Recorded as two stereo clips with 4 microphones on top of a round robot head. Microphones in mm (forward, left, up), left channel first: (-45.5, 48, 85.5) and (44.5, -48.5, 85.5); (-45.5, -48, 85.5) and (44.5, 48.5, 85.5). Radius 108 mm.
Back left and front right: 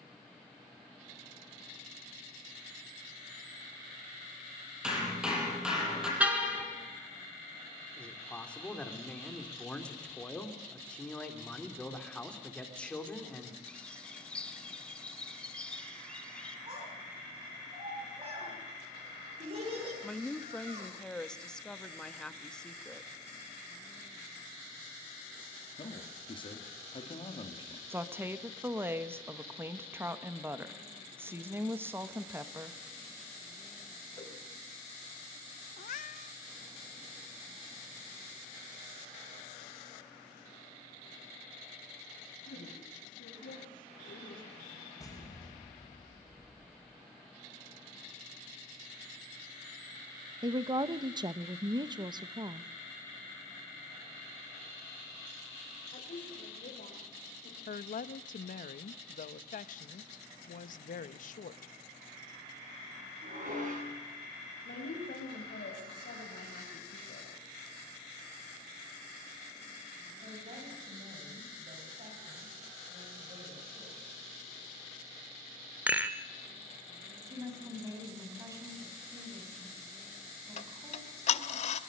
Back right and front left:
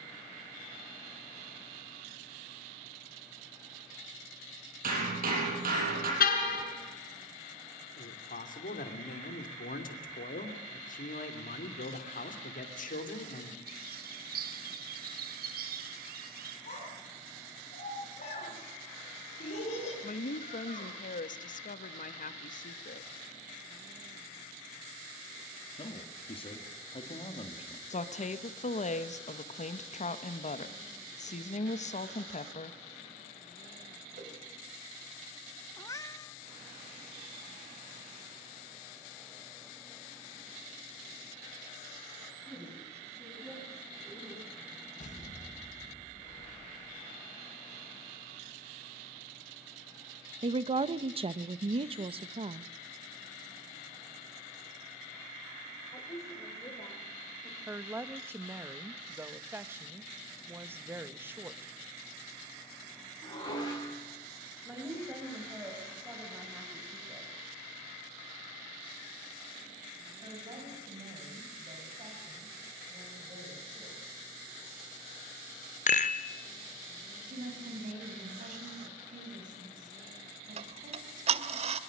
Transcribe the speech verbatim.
Is it possible that a man is born to toil, accumulate money, build a house, beget children, and... My new friends in Paris discovered my happy secret. No, he said, I cannot understand. Sauté the fillets of acclaimed trout in butter, seasoning with salt and pepper. They regarded each other with mutual surprise. Her letter to Mary, though affectionate, was very short. My new friends in Paris discovered my happy secret. Her letter to Mary, though affectionate, was very short. She must convey the impressions of seriousness, of cold.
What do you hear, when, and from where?
4.8 s hammering: 40° left, 7 m
6.2 s a car horn: 125° right, 4.5 m
8.0 s a man speaking: 145° right, 3 m
13.7 s a bird: 50° left, 1.3 m
16.7 s a child speaking: 100° right, 7.5 m
20.0 s a woman speaking: 145° right, 1.2 m
25.8 s a man speaking: straight behind, 2 m
27.9 s a woman speaking: 120° right, 1.4 m
34.2 s a whoosh: 70° left, 5.5 m
35.8 s a cat meowing: 160° left, 0.6 m
42.5 s a woman speaking: 115° left, 7 m
45.0 s an explosion: 160° right, 5 m
50.4 s a woman speaking: 5° left, 0.8 m
55.9 s a woman speaking: 160° left, 4.5 m
57.7 s a woman speaking: 120° left, 0.8 m
63.2 s dishes clattering: 70° right, 7.5 m
64.6 s a woman speaking: 125° left, 5 m
70.2 s a woman speaking: 5° right, 6 m
75.9 s a rattle: 120° right, 0.6 m
77.2 s a woman speaking: 20° left, 6.5 m
80.6 s ticking: 90° left, 0.9 m